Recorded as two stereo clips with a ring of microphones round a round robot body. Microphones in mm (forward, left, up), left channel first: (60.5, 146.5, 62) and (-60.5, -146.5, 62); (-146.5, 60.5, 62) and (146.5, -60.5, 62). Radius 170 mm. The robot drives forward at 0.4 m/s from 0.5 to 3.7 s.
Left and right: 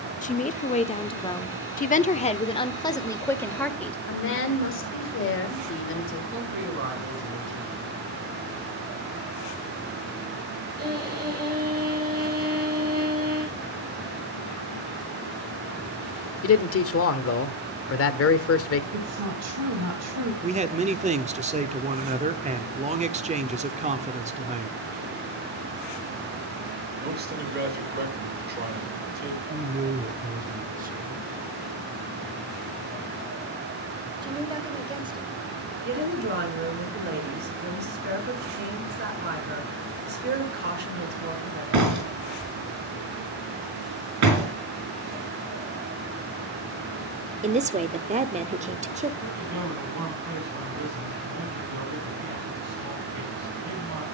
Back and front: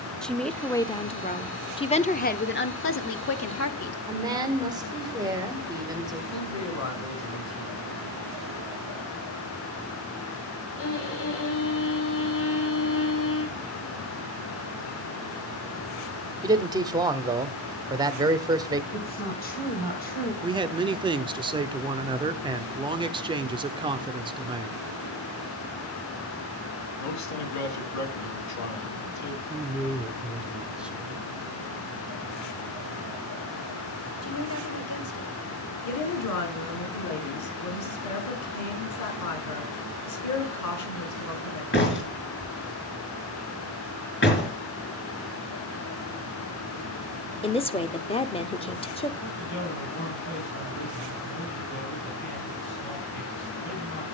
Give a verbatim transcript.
She made her way down to Rome. She bent her head with an unpleasantly quickened heartbeat. A man must be fair, even to country rivals. You didn't teach long, though, for that very first vacation. It's not true, not true. We had many things to say to one another, and long exchanges of confidence to make. No stenographic record of the trial until you knew it was necessary. Do you know nothing against it? Yet in the drawing room with the ladies, when Missus Fairford came and sat by her, the spirit of caution was more prevalent. In this way, the bad man who came to kill her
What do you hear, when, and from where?
0.2 s a woman speaking: 75° left, 0.8 m; by 1.6 s 140° left, 0.9 m
1.8 s a woman speaking: 100° left, 0.9 m; by 4.0 s 150° left, 1.3 m
4.1 s a woman speaking: 50° left, 1.7 m
6.3 s a man speaking: 165° right, 3.5 m
10.8 s a violin: 175° right, 5 m
16.4 s a man speaking: 50° left, 1.0 m
18.9 s a woman speaking: 145° right, 2 m
20.4 s a man speaking: 80° right, 1.0 m
27.0 s a man speaking: 170° right, 3.5 m
29.5 s a man speaking: 105° right, 1.2 m
34.2 s a woman speaking: 175° left, 2 m
35.8 s a woman speaking: 170° right, 4 m
41.7 s a door slam: 145° right, 4.5 m
47.4 s a woman speaking: 150° right, 0.8 m
49.2 s a man speaking: 150° right, 4 m